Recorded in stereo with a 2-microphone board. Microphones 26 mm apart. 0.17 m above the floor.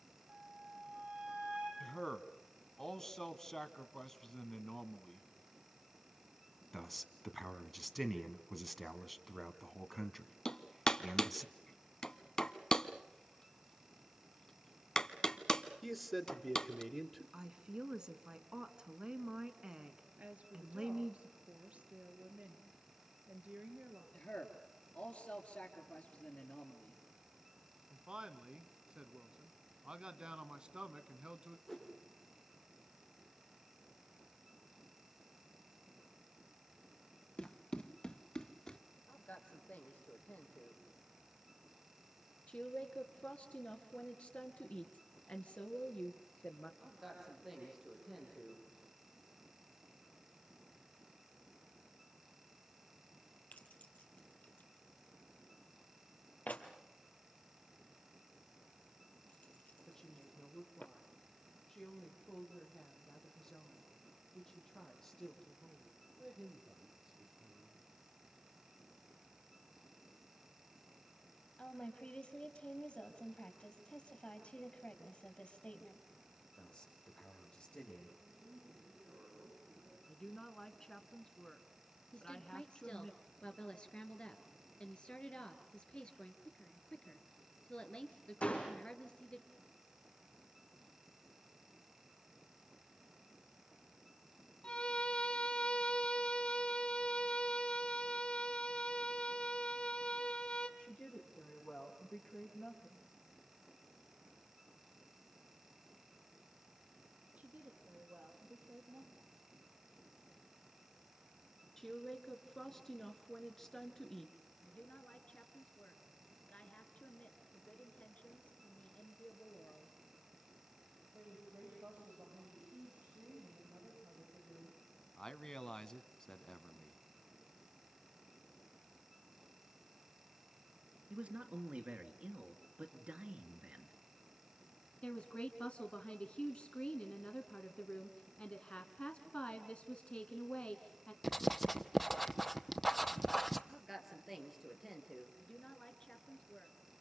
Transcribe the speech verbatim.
To her, all self-sacrifice was an anomaly. Thus, the power of Justinian was established throughout the whole country, and the He is said to be a comedian too. I feel as if I ought to lay my egg. As for and the lay dogs, me... of course, there were many. And during their lives... To her, all self-sacrifice was an anomaly. And finally, said Wilson, I got down on my stomach and held to it... I've got some things to attend to. She'll wake up fast enough when it's time to eat. And so will you, said Ma- I've got some things to attend to. But she made no reply. She only pulled her hand out of his own, which he tried still to hold. Let him bite, said Helen. All my previously obtained results in practice testify to the correctness of this statement. Thus, the power of Justinian. I do not like Chaplin's work, he but I have quite to still admit... while Bella scrambled up, and he started off, his pace growing quicker and quicker, till at length the girl could hardly see the... She did it very well and betrayed nothing. She did it very well and betrayed nothing. She'll wake up fast enough when it's time to eat. I do not like Chaplin's work, but I have to admit the good intentions and the enviable laurels. There was great bustle behind a huge screen in another part of the room. I realize it, said Everly. He was not only very ill, but dying then. There was great bustle behind a huge screen in another part of the room, and at half past five this was taken away, and... I've got some things to attend to. I do not like Chaplin's work,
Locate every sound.
0.3 s a flute: 65° right (ahead or behind), 5.5 m
1.8 s a man speaking: 15° left (ahead or behind), 1.4 m
6.7 s a man speaking: centre (ahead or behind), 1.4 m
10.4 s hammering: 25° left (ahead or behind), 1.2 m
15.8 s a man speaking: centre (ahead or behind), 1.9 m
17.3 s a woman speaking: 30° right (ahead or behind), 1.8 m
20.2 s a woman speaking: 60° right (ahead or behind), 3.5 m
24.1 s a man speaking: 55° left (ahead or behind), 4 m
27.9 s a man speaking: 35° right (ahead or behind), 1.2 m
31.7 s a whoosh: 10° left (ahead or behind), 7.5 m
37.4 s running footsteps: 45° left (ahead or behind), 1.4 m; by 38.8 s 35° left (ahead or behind), 2 m
39.1 s a woman speaking: 75° left (ahead or behind), 6 m
42.5 s a woman speaking: 60° left (ahead or behind), 2.5 m
46.8 s a woman speaking: 10° right (ahead or behind), 7.5 m
53.5 s keys jangling: 70° left (ahead or behind), 2.5 m
59.8 s a woman speaking: 15° left (ahead or behind), 5.5 m
66.2 s a man speaking: 20° right (ahead or behind), 5 m
71.6 s a woman speaking: 50° left (ahead or behind), 3.5 m
76.6 s a man speaking: 35° left (ahead or behind), 8 m
78.2 s a woman speaking: 80° right, 10 m
80.1 s a woman speaking: 20° left (ahead or behind), 1.6 m
82.1 s a woman speaking: 40° left (ahead or behind), 3 m
88.4 s a door slam: 55° left (ahead or behind), 6 m
94.6 s a violin: 40° left (ahead or behind), 1.1 m
100.8 s a woman speaking: 45° left (ahead or behind), 8.5 m
107.4 s a woman speaking: 70° right (ahead or behind), 5 m
111.8 s a woman speaking: 15° left (ahead or behind), 2.5 m
114.6 s a woman speaking: 55° left (ahead or behind), 3 m
121.1 s a woman speaking: 80° right, 8 m
125.2 s a man speaking: 25° left (ahead or behind), 1.1 m
131.1 s a man speaking: 50° right (ahead or behind), 2 m
135.0 s a woman speaking: 45° left (ahead or behind), 1.6 m
141.2 s writing: 5° left (ahead or behind), 0.9 m
143.7 s a woman speaking: 10° right (ahead or behind), 4 m
145.4 s a woman speaking: 35° left (ahead or behind), 3 m